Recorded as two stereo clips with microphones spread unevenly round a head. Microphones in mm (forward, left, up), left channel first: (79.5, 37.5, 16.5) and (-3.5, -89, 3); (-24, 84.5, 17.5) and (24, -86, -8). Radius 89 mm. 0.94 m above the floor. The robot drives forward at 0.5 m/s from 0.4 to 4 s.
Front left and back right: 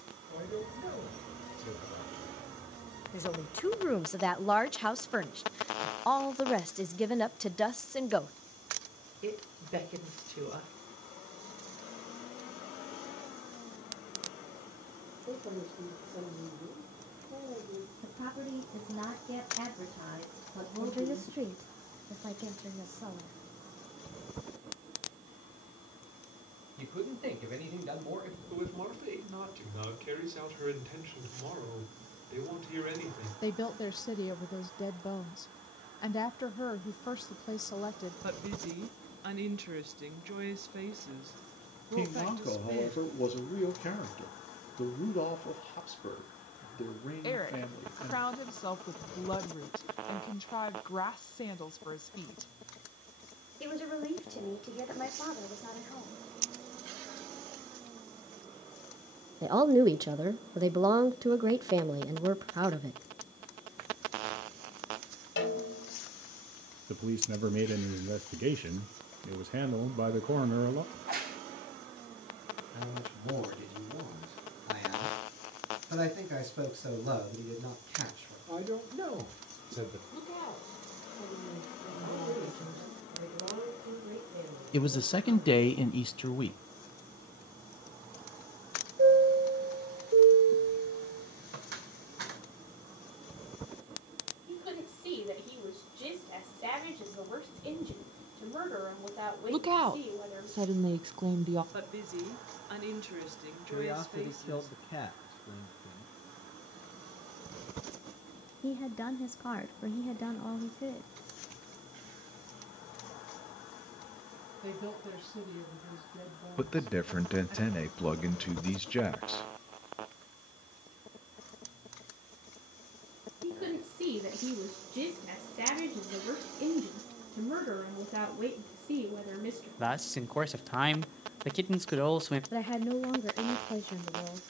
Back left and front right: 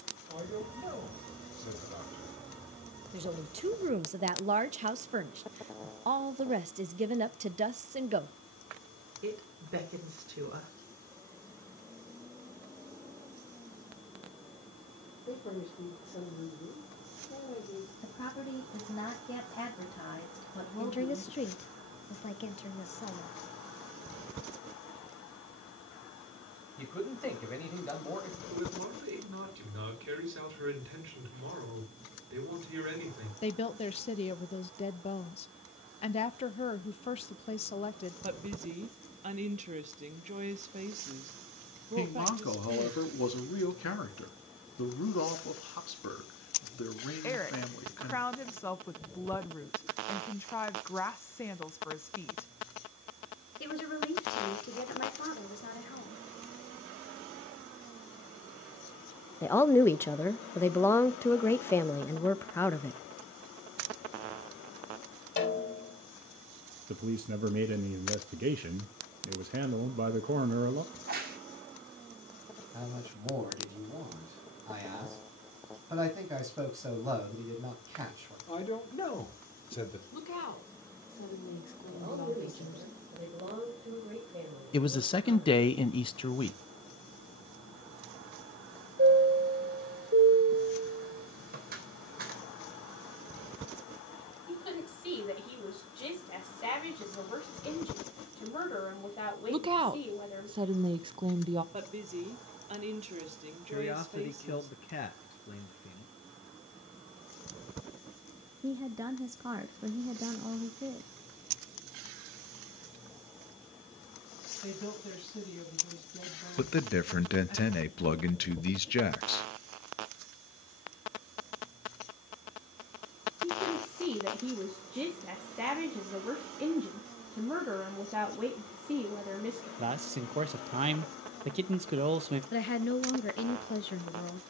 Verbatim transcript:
I don't know, said Flash. There's only two rooms of that large house furnished. All the rest is given up to dusts and ghosts. It beckons to her. They furnished some new rooms. The property is not yet advertised, but entering a street is like entering a cellar. You couldn't think of anything done more if... With Martha Ignatьевna carries out her intention tomorrow, they won't hear anything. They built their city over those dead bones. And after her, who first the place selected... But busy, uninteresting, joyous faces. King Marco, however, was a real character. The Rudolph of Habsburg, the reigning Eric family. crowned himself with bloodroot and contrived grass sandals for his feet. It was a relief to me to hear that my father was not at home. They all knew each other, for they belonged to a great family and were proud of it. The police never made any investigation. It was handled by the coroner alone. How much more did you want? I asked. But I think I spoke so low that he did not catch what... I don't know, said the... Look out! Suddenly exclaimed all knew each other, for they belonged to a great family. It was the second day in Easter week. That he was just as savage as the worst Injun, to murder him without waiting Look out! to see whether... Suddenly exclaimed the officer. But busy, uninteresting, joyous faces. Killed the cat, explained the king. He had done his part, for he had done all he could. They built their city over those dead bones. Put the different antennae plug into these jacks. That he was just as savage as the worst Injun, to murder him without waiting to see whether Mister Thus, in course of time, the kittens could all swim. But I had no longer any pleasure in the world,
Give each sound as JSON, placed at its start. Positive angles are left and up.
{"t": 0.3, "sound": "a man speaking", "azimuth_deg": -140, "distance_m": 6.5}
{"t": 3.1, "sound": "a woman speaking", "azimuth_deg": -20, "distance_m": 0.9}
{"t": 9.2, "sound": "a woman speaking", "azimuth_deg": -100, "distance_m": 3.0}
{"t": 15.3, "sound": "a man speaking", "azimuth_deg": 165, "distance_m": 3.5}
{"t": 18.0, "sound": "a woman speaking", "azimuth_deg": 170, "distance_m": 6.5}
{"t": 20.8, "sound": "a woman speaking", "azimuth_deg": 160, "distance_m": 1.4}
{"t": 26.8, "sound": "a man speaking", "azimuth_deg": -175, "distance_m": 4.5}
{"t": 28.5, "sound": "a man speaking", "azimuth_deg": -90, "distance_m": 4.5}
{"t": 33.4, "sound": "a woman speaking", "azimuth_deg": 95, "distance_m": 0.6}
{"t": 38.2, "sound": "a woman speaking", "azimuth_deg": -125, "distance_m": 1.0}
{"t": 42.0, "sound": "a man speaking", "azimuth_deg": 110, "distance_m": 2.0}
{"t": 47.2, "sound": "a woman speaking", "azimuth_deg": 30, "distance_m": 0.7}
{"t": 53.6, "sound": "a woman speaking", "azimuth_deg": 145, "distance_m": 3.5}
{"t": 59.4, "sound": "a woman speaking", "azimuth_deg": -175, "distance_m": 0.6}
{"t": 65.4, "sound": "a snare drum", "azimuth_deg": 70, "distance_m": 3.5}
{"t": 66.9, "sound": "a man speaking", "azimuth_deg": -110, "distance_m": 0.7}
{"t": 70.9, "sound": "a crack", "azimuth_deg": -110, "distance_m": 3.0}
{"t": 72.7, "sound": "a man speaking", "azimuth_deg": -150, "distance_m": 5.5}
{"t": 78.5, "sound": "a man speaking", "azimuth_deg": 170, "distance_m": 2.0}
{"t": 80.1, "sound": "a woman speaking", "azimuth_deg": 125, "distance_m": 2.5}
{"t": 81.9, "sound": "a woman speaking", "azimuth_deg": -135, "distance_m": 4.0}
{"t": 84.7, "sound": "a man speaking", "azimuth_deg": 60, "distance_m": 0.7}
{"t": 89.0, "sound": "a chime", "azimuth_deg": -115, "distance_m": 2.5}
{"t": 94.5, "sound": "a woman speaking", "azimuth_deg": 170, "distance_m": 6.5}
{"t": 99.5, "sound": "a woman speaking", "azimuth_deg": -105, "distance_m": 0.6}
{"t": 101.7, "sound": "a woman speaking", "azimuth_deg": -130, "distance_m": 1.6}
{"t": 103.7, "sound": "a man speaking", "azimuth_deg": 110, "distance_m": 0.9}
{"t": 108.6, "sound": "a woman speaking", "azimuth_deg": -20, "distance_m": 1.1}
{"t": 114.6, "sound": "a woman speaking", "azimuth_deg": 165, "distance_m": 6.5}
{"t": 116.6, "sound": "a man speaking", "azimuth_deg": 145, "distance_m": 0.6}
{"t": 123.4, "sound": "a woman speaking", "azimuth_deg": -155, "distance_m": 2.0}
{"t": 129.8, "sound": "a man speaking", "azimuth_deg": -40, "distance_m": 0.7}
{"t": 132.5, "sound": "a woman speaking", "azimuth_deg": 135, "distance_m": 1.1}